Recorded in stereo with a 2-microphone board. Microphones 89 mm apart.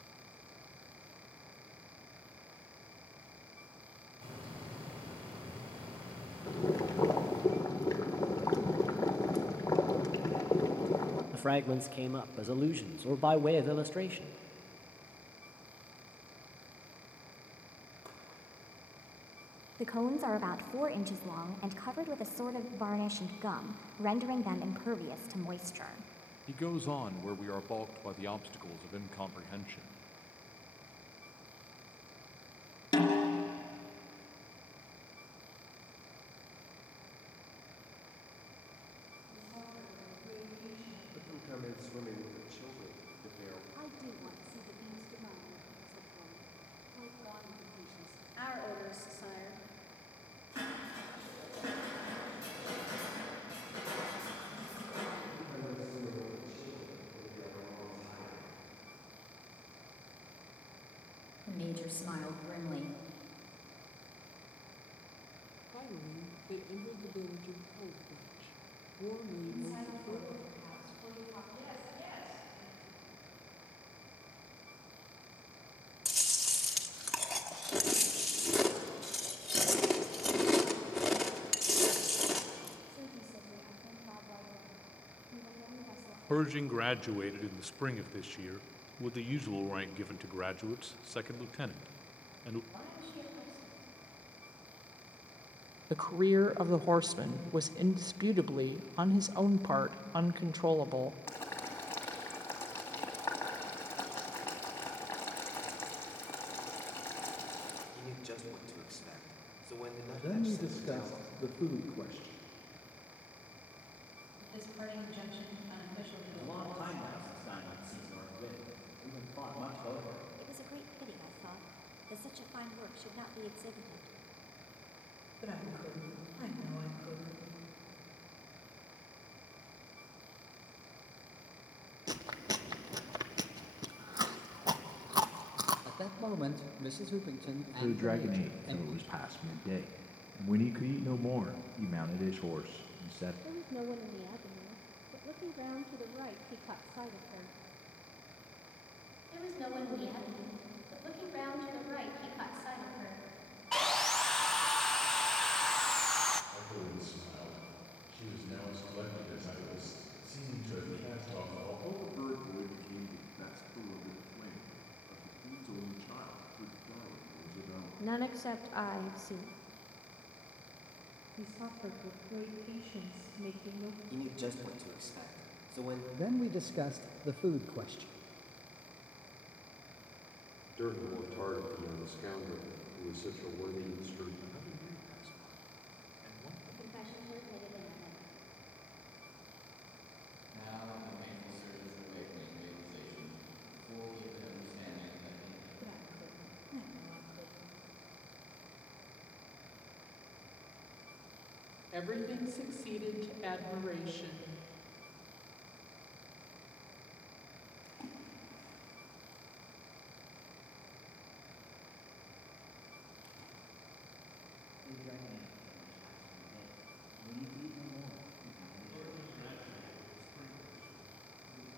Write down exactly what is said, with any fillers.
The fragments came up as illusions or by way of illustration. The cones are about four inches long and covered with a sort of varnish and gum, rendering them impervious to moisture. He goes on where we are balked by the obstacles of incomprehension. Let them come in swimming with the children if they are. I do want to see the beams divine, said Paul. Hold on with the patience. Our orders, sire. The Major smiled grimly. Finally, they entered the village of Coldbridge. War made most of the Yes, yes. Pershing graduated in the spring of this year with the usual rank given to graduates, second lieutenant. And the career of the horseman was indisputably, on his own part, uncontrollable. He knew just what to expect. So when the then we discussed the food question. This parting injunction unofficial to the long time now since Diamond sees North Wind. We haven't fought much over. It was a great pity, I thought, that such a fine work should not be exhibited. But I couldn't. I know I couldn't. At that moment, Missus Hoopington and the dragon ate until it was past midday. And when he could eat no more, he mounted his horse and said, "There was no one in the avenue, but looking round to the right, he caught sight of her." There was no one in the avenue, but looking round to the right, he caught sight of her. Evelyn smiled. She was now as collected as I was, seeming to have cast off all hope. A bird boy became the best beloved flame of the queen's only child, her darling Rosabella. None except I see. He suffered with great patience, making no... He knew just what to expect. So when... Then we discussed the food question. Durden worked hard for the scoundrel who was such a worthy instrument. The confession should have made it anything. Now the painful search is awakening realization, full of the understanding that he... But I couldn't. I know I couldn't. Everything succeeded to admiration.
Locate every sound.
4.2 s a hiss: 80° right, 4 m
6.5 s boiling: 40° left (ahead or behind), 1.1 m
11.3 s a man speaking: 25° right (ahead or behind), 0.8 m
18.1 s chopping: 60° right (ahead or behind), 4.5 m
19.8 s a woman speaking: 35° right (ahead or behind), 1.0 m
26.5 s a man speaking: 20° left (ahead or behind), 0.7 m
32.9 s a snare drum: 50° left (ahead or behind), 3 m
39.3 s a woman speaking: 30° right (ahead or behind), 8 m
41.1 s a man speaking: 5° right (ahead or behind), 2.5 m
43.8 s a woman speaking: 50° right (ahead or behind), 2 m
48.4 s a woman speaking: 30° left (ahead or behind), 3 m
50.5 s dishes clattering: 35° right (ahead or behind), 10 m
55.1 s a man speaking: 70° right (ahead or behind), 10 m
61.5 s a woman speaking: 20° left (ahead or behind), 2.5 m
65.7 s a woman speaking: 90° left, 1.1 m
69.4 s a woman speaking: 15° left (ahead or behind), 9.5 m
71.5 s a woman speaking: 40° right (ahead or behind), 9 m
76.0 s chewing: centre (ahead or behind), 1.6 m
82.9 s a woman speaking: 40° right (ahead or behind), 2.5 m
86.3 s a man speaking: 5° right (ahead or behind), 0.6 m
92.7 s a woman speaking: 60° right (ahead or behind), 7.5 m
95.9 s a woman speaking: 50° right (ahead or behind), 0.6 m
101.3 s boiling: 30° left (ahead or behind), 2.5 m
108.0 s a man speaking: 5° left (ahead or behind), 3.5 m
110.2 s a man speaking: 35° left (ahead or behind), 1.4 m
114.4 s a woman speaking: 70° right (ahead or behind), 7 m
116.3 s a man speaking: 20° left (ahead or behind), 3.5 m
120.4 s a woman speaking: 70° right (ahead or behind), 1.9 m
125.4 s a woman speaking: 5° left (ahead or behind), 6 m
132.1 s chewing: 45° right (ahead or behind), 0.8 m
135.8 s a man speaking: 55° right (ahead or behind), 1.3 m
137.8 s a man speaking: 20° right (ahead or behind), 0.9 m
143.4 s a woman speaking: 70° right (ahead or behind), 1.0 m
149.3 s a woman speaking: 5° right (ahead or behind), 7 m
153.7 s sawing: 5° left (ahead or behind), 1.0 m
156.5 s a man speaking: 15° right (ahead or behind), 6.5 m
161.8 s a man speaking: 65° left (ahead or behind), 2 m
168.0 s a woman speaking: 45° left (ahead or behind), 1.1 m
171.4 s a woman speaking: 80° right, 1.6 m
174.1 s a man speaking: 65° right (ahead or behind), 3 m
176.1 s a man speaking: 60° right (ahead or behind), 0.6 m
180.8 s a man speaking: 25° left (ahead or behind), 4.5 m
184.4 s a man speaking: 5° left (ahead or behind), 3.5 m
186.7 s a woman speaking: 15° left (ahead or behind), 3 m
190.5 s a man speaking: 65° right (ahead or behind), 9.5 m
195.8 s a woman speaking: 85° right, 3 m
201.9 s a woman speaking: 5° left (ahead or behind), 3 m
207.8 s a splash: 25° left (ahead or behind), 5.5 m
214.8 s a man speaking: 25° right (ahead or behind), 2.5 m
218.9 s a man speaking: 35° right (ahead or behind), 8 m